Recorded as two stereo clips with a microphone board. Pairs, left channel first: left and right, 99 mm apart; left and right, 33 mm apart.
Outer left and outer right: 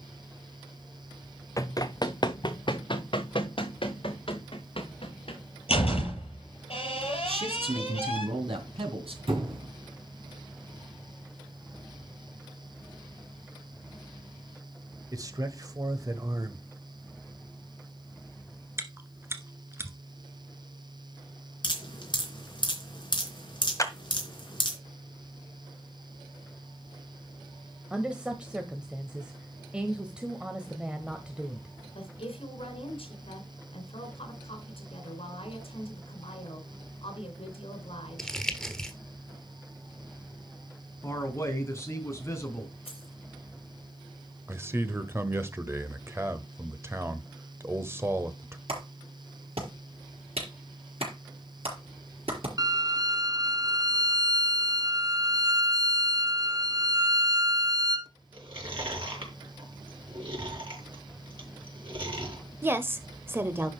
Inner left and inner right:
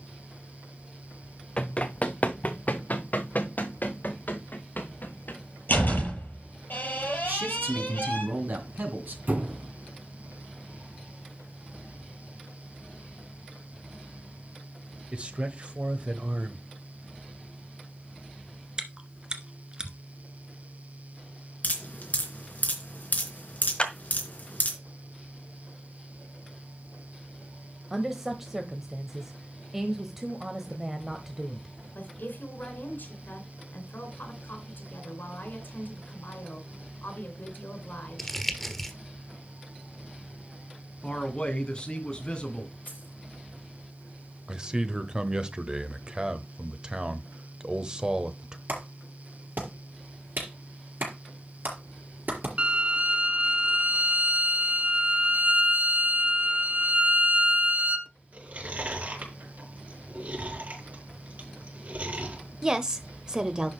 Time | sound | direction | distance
1.6 | running footsteps | 35° left (ahead or behind) | 0.9 m
5.7 | a door slam | 75° left (ahead or behind) | 6 m
7.2 | a man speaking | 70° right (ahead or behind) | 2.5 m
9.3 | a squeak | 65° right (ahead or behind) | 2.5 m
15.1 | a man speaking | 35° right (ahead or behind) | 1.1 m
18.8 | chewing | 25° right (ahead or behind) | 1.4 m
21.6 | dripping | 50° left (ahead or behind) | 3.5 m
23.8 | a clap | 35° left (ahead or behind) | 1.7 m
27.9 | a woman speaking | 10° right (ahead or behind) | 1.1 m
31.9 | a woman speaking | 70° left (ahead or behind) | 3 m
38.2 | crumpling | 5° left (ahead or behind) | 1.4 m
41.0 | a man speaking | 30° left (ahead or behind) | 2.5 m
42.9 | keys jangling | 75° left (ahead or behind) | 6 m
44.5 | a man speaking | 25° right (ahead or behind) | 1.0 m
48.7 | a clap | 75° right (ahead or behind) | 4.5 m
52.6 | a violin | 45° right (ahead or behind) | 0.9 m
58.3 | chewing | 60° right (ahead or behind) | 4 m
62.6 | a woman speaking | 20° right (ahead or behind) | 1.0 m